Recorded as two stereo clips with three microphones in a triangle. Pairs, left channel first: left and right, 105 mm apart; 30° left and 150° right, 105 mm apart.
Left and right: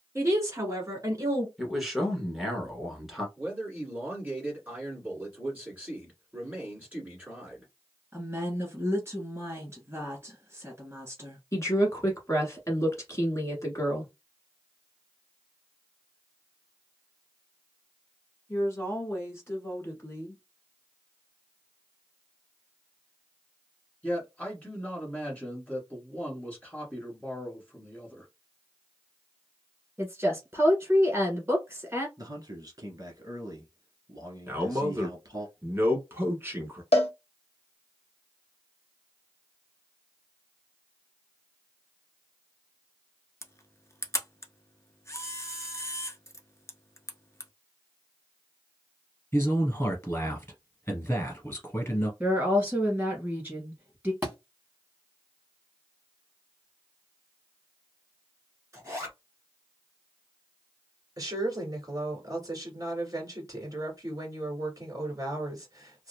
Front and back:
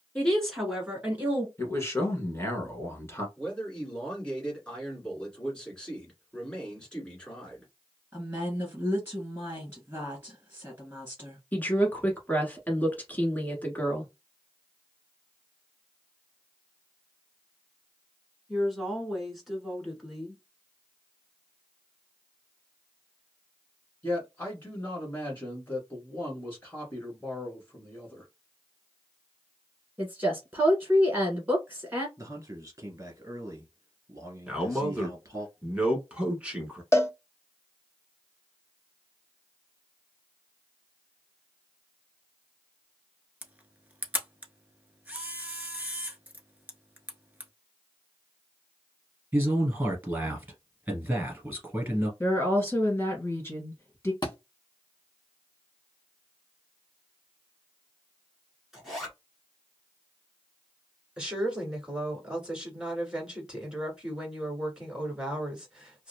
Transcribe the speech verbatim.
It is, however, an ill. It was so narrow on top. Whether elongated iron bullets would succeed remains to be tried. A man of little mind, that, said the master. He drew a quick breath and looked keenly at the girl. Yours always devotedly. Yet I do not imagine that the one was copied or borrowed from the other. It's just poetry and books and... The hunters came back early, longing now, to mother, see how tall... No poaching. His own heart laughed, and that was quite enough. There are also in that region... De Assuredly, Niccolo, else I should not have ventured to interrupt you when you are working out of hours.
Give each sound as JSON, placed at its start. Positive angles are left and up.
{"t": 0.1, "sound": "a woman speaking", "azimuth_deg": -45, "distance_m": 1.6}
{"t": 1.6, "sound": "a man speaking", "azimuth_deg": -5, "distance_m": 1.3}
{"t": 3.4, "sound": "a man speaking", "azimuth_deg": -40, "distance_m": 1.8}
{"t": 8.1, "sound": "a woman speaking", "azimuth_deg": -115, "distance_m": 1.5}
{"t": 11.5, "sound": "a woman speaking", "azimuth_deg": 80, "distance_m": 1.2}
{"t": 18.5, "sound": "a woman speaking", "azimuth_deg": 120, "distance_m": 1.4}
{"t": 24.0, "sound": "a man speaking", "azimuth_deg": 30, "distance_m": 1.4}
{"t": 30.0, "sound": "a woman speaking", "azimuth_deg": -115, "distance_m": 1.2}
{"t": 32.2, "sound": "a man speaking", "azimuth_deg": -115, "distance_m": 1.3}
{"t": 34.5, "sound": "a man speaking", "azimuth_deg": -90, "distance_m": 1.1}
{"t": 36.9, "sound": "a cowbell", "azimuth_deg": 90, "distance_m": 0.7}
{"t": 43.4, "sound": "a camera shutter", "azimuth_deg": 140, "distance_m": 0.7}
{"t": 49.3, "sound": "a man speaking", "azimuth_deg": 145, "distance_m": 1.6}
{"t": 52.2, "sound": "a woman speaking", "azimuth_deg": -25, "distance_m": 2.0}
{"t": 54.2, "sound": "a thud", "azimuth_deg": -15, "distance_m": 1.3}
{"t": 58.7, "sound": "a zipper", "azimuth_deg": -65, "distance_m": 1.7}
{"t": 61.2, "sound": "a woman speaking", "azimuth_deg": -75, "distance_m": 1.6}